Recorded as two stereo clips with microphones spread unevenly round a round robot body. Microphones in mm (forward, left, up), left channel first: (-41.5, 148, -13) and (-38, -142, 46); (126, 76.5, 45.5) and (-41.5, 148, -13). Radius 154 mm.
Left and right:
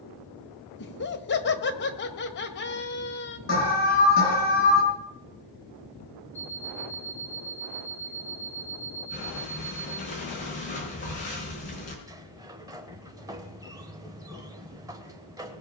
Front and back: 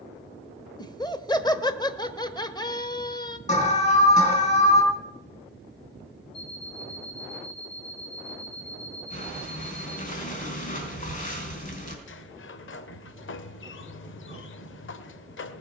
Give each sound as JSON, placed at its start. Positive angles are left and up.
{"t": 0.8, "sound": "laughter", "azimuth_deg": 55, "distance_m": 1.7}
{"t": 3.5, "sound": "an alarm", "azimuth_deg": 30, "distance_m": 3.5}
{"t": 6.3, "sound": "an alarm clock", "azimuth_deg": 10, "distance_m": 5.5}
{"t": 9.1, "sound": "breathing", "azimuth_deg": 25, "distance_m": 4.5}
{"t": 12.1, "sound": "a sliding door", "azimuth_deg": -5, "distance_m": 1.0}